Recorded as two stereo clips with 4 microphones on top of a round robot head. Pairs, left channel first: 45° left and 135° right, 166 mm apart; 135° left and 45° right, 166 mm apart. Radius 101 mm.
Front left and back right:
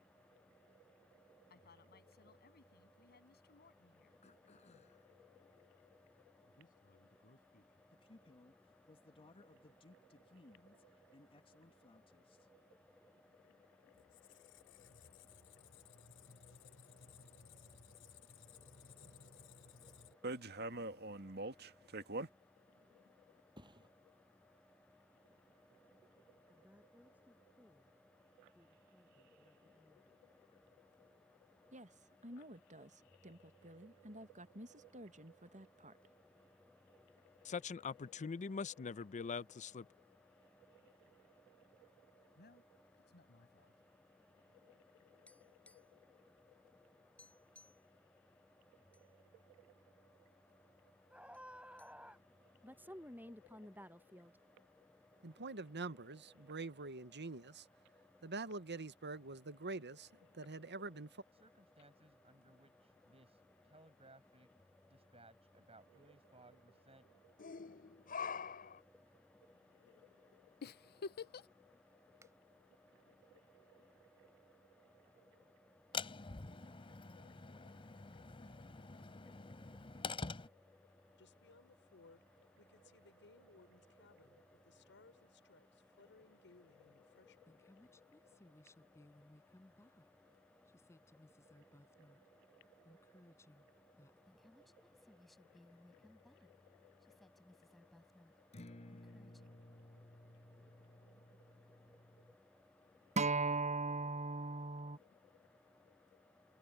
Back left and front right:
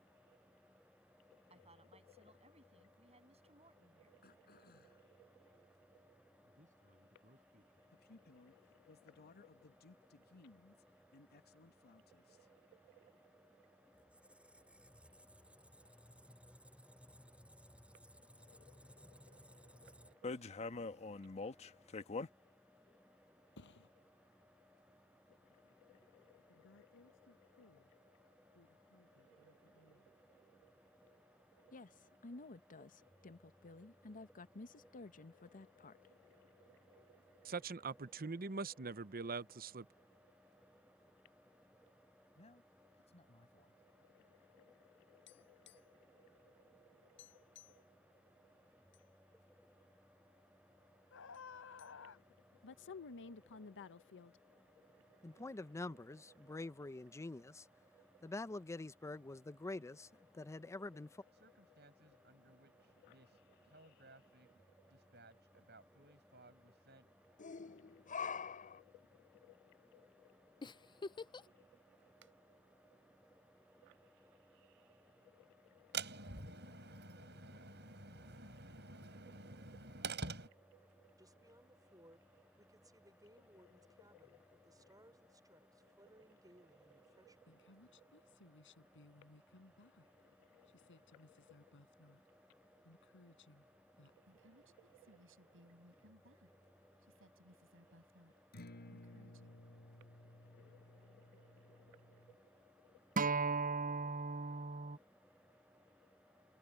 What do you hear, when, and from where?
1.5 s a woman speaking: 10° left
4.2 s throat clearing: 100° left
6.4 s a man speaking: straight ahead
7.9 s a man speaking: 105° left
13.9 s a squeak: 40° left
20.2 s hammering: 170° right
23.6 s a thud: 160° left
26.5 s a woman speaking: 145° left
31.7 s a woman speaking: 175° left
37.5 s a man speaking: 5° right
42.4 s a man speaking: 80° left
45.3 s tapping: 130° left
51.1 s a scream: 140° left
52.6 s a woman speaking: 145° left
55.2 s a man speaking: 150° right
61.3 s a man speaking: 75° right
67.4 s a shout: 90° left
70.6 s a giggle: 70° left
72.2 s a finger snap: 60° right
75.9 s a door slam: 15° right
81.2 s a woman speaking: 25° left
87.5 s a woman speaking: 120° left
94.3 s a woman speaking: 45° right
98.5 s a guitar: 100° left
103.2 s a guitar: 85° right